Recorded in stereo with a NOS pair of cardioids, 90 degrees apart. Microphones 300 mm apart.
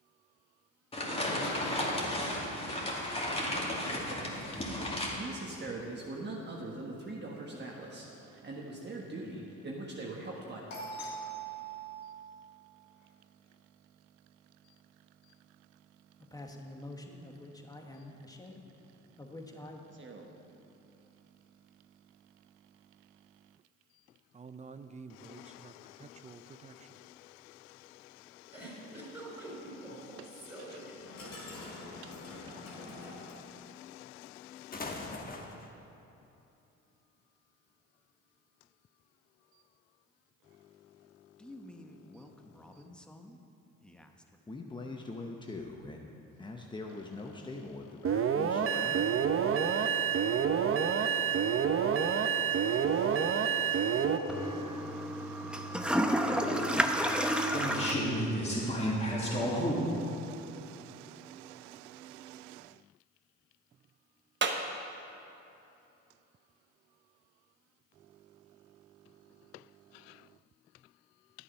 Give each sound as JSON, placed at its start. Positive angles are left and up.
{"t": 0.9, "sound": "crumpling", "azimuth_deg": 20, "distance_m": 2.5}
{"t": 5.2, "sound": "a man speaking", "azimuth_deg": -35, "distance_m": 1.4}
{"t": 10.7, "sound": "a doorbell", "azimuth_deg": 60, "distance_m": 2.5}
{"t": 16.2, "sound": "a man speaking", "azimuth_deg": 10, "distance_m": 1.3}
{"t": 19.9, "sound": "a man speaking", "azimuth_deg": -40, "distance_m": 1.4}
{"t": 24.3, "sound": "a man speaking", "azimuth_deg": -25, "distance_m": 0.5}
{"t": 28.5, "sound": "a giggle", "azimuth_deg": -10, "distance_m": 4.0}
{"t": 31.0, "sound": "a dropped coin", "azimuth_deg": 70, "distance_m": 3.5}
{"t": 34.7, "sound": "an explosion", "azimuth_deg": 30, "distance_m": 1.3}
{"t": 41.4, "sound": "a man speaking", "azimuth_deg": 5, "distance_m": 1.1}
{"t": 44.5, "sound": "a man speaking", "azimuth_deg": 15, "distance_m": 0.8}
{"t": 48.0, "sound": "an alarm", "azimuth_deg": -45, "distance_m": 0.6}
{"t": 54.3, "sound": "a toilet flushing", "azimuth_deg": -5, "distance_m": 0.7}
{"t": 57.5, "sound": "a man speaking", "azimuth_deg": 20, "distance_m": 2.5}
{"t": 64.4, "sound": "a clap", "azimuth_deg": -40, "distance_m": 1.0}